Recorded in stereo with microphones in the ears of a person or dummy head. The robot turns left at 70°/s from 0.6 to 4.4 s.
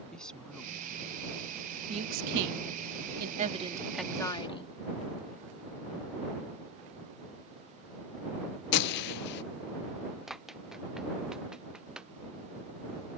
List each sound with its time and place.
0.1 s a man speaking: 5° left; by 1.8 s 80° right
1.9 s a woman speaking: 30° right; by 4.7 s 155° left
8.7 s a gunshot: 60° left (ahead or behind)
10.3 s running footsteps: 5° right (ahead or behind)